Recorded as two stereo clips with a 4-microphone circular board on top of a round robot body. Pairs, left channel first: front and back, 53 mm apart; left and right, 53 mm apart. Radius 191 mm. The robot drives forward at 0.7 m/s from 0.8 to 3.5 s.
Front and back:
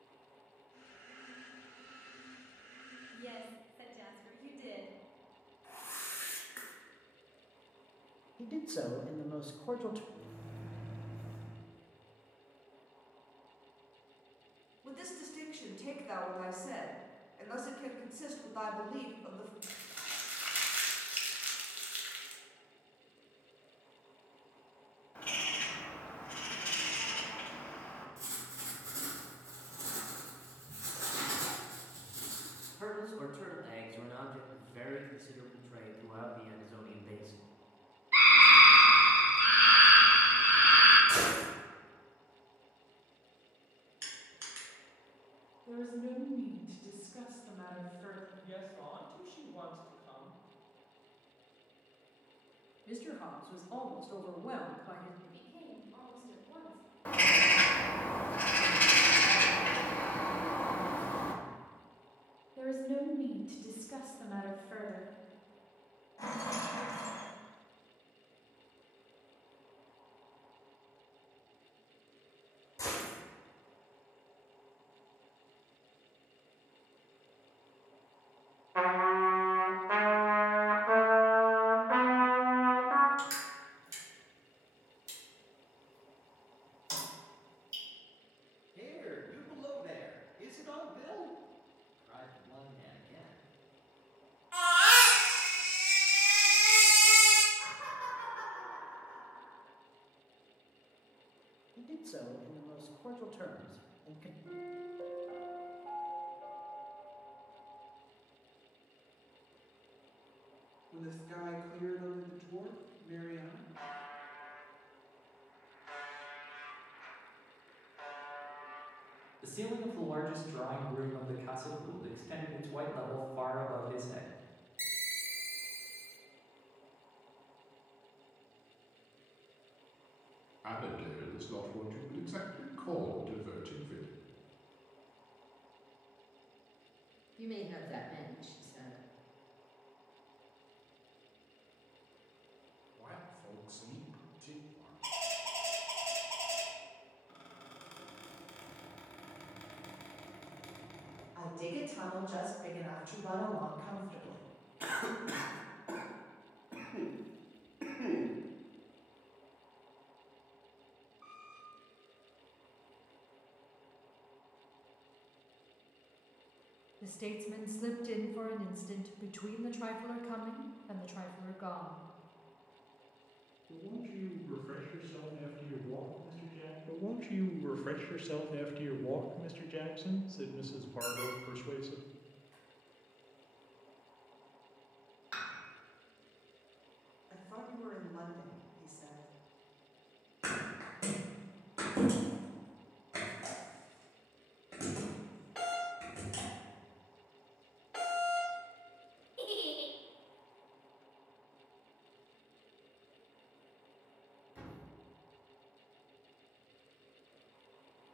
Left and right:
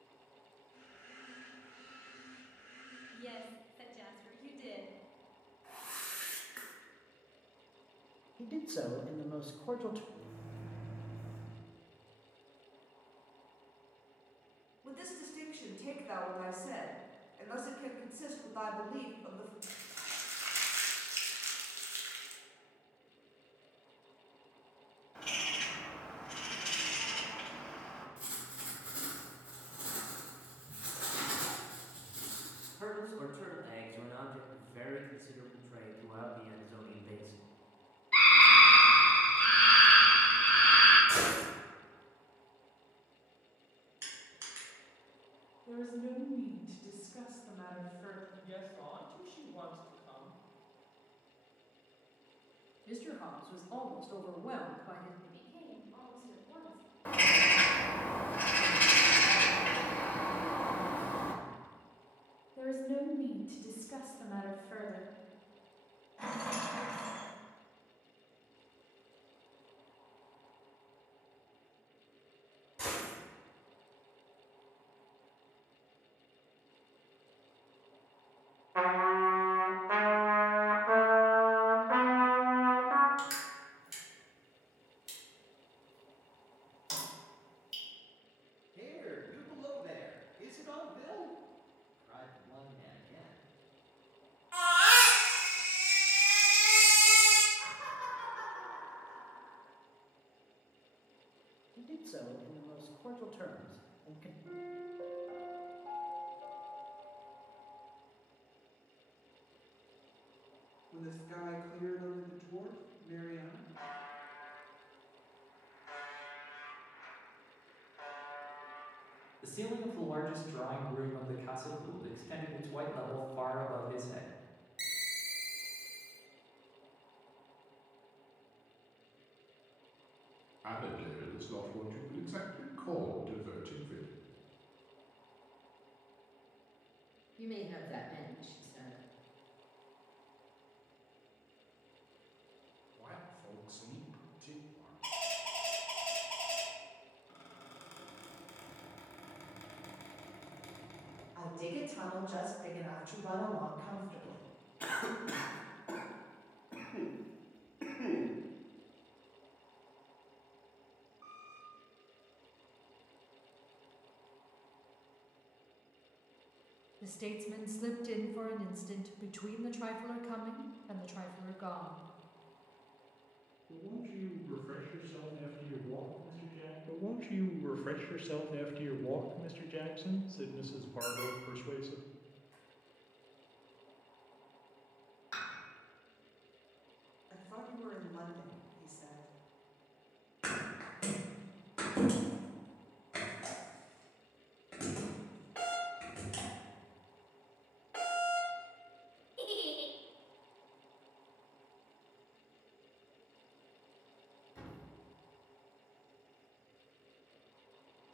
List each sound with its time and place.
3.1 s a woman speaking: 150° left, 0.8 m; by 5.0 s 165° left, 0.9 m
5.6 s a whoosh: 30° left, 1.3 m
8.4 s a man speaking: 45° left, 0.8 m
10.1 s a microwave: 130° right, 1.2 m
14.8 s a woman speaking: 120° right, 1.4 m
19.6 s crumpling: 125° right, 0.8 m
25.1 s a bird: 25° left, 0.9 m
28.2 s writing: 160° right, 0.9 m
32.8 s a man speaking: 120° right, 1.2 m
38.1 s a scream: 145° left, 1.6 m
41.1 s a gunshot: 135° right, 1.5 m
44.0 s crushing: 135° right, 0.8 m
45.7 s a woman speaking: 145° left, 1.1 m
48.4 s a woman speaking: 60° left, 1.5 m
52.9 s a woman speaking: 45° left, 1.0 m
55.2 s a woman speaking: 130° left, 1.8 m
57.0 s a bird: 45° left, 0.7 m
62.6 s a woman speaking: 120° left, 1.0 m
66.2 s a rattle: 15° left, 0.5 m
72.8 s a gunshot: 20° left, 0.5 m
78.8 s a trumpet: 135° right, 0.7 m
83.2 s crushing: 175° right, 1.4 m
88.8 s a man speaking: 130° right, 1.6 m
94.5 s a baby crying: 135° right, 1.2 m
97.6 s laughter: 155° right, 1.5 m
101.8 s a man speaking: 60° left, 0.8 m
104.5 s a piano: 140° right, 0.7 m
110.9 s a woman speaking: 105° left, 1.6 m
113.8 s a buzzer: 95° left, 0.8 m
119.4 s a man speaking: 130° left, 1.4 m
124.8 s a ringtone: 160° right, 0.7 m
130.6 s a man speaking: 130° right, 1.7 m
137.4 s a woman speaking: 120° left, 1.2 m
143.0 s a man speaking: 150° right, 1.1 m
145.0 s a bird: 155° left, 0.7 m
147.3 s a squeak: 70° left, 0.7 m
151.3 s a woman speaking: 135° right, 1.4 m
154.8 s a cough: 140° left, 1.0 m
161.2 s a squeak: 105° right, 0.7 m
167.0 s a woman speaking: 25° left, 0.8 m
173.7 s a man speaking: 110° right, 1.1 m
176.9 s a man speaking: 50° left, 0.7 m
181.0 s a squeak: 130° right, 1.4 m
185.3 s dishes clattering: 120° left, 1.8 m
187.3 s a woman speaking: 140° left, 1.4 m
190.4 s a thud: 165° left, 1.0 m
195.6 s a doorbell: 80° left, 1.3 m
199.4 s a giggle: 50° left, 0.9 m
204.6 s a thud: 130° left, 1.4 m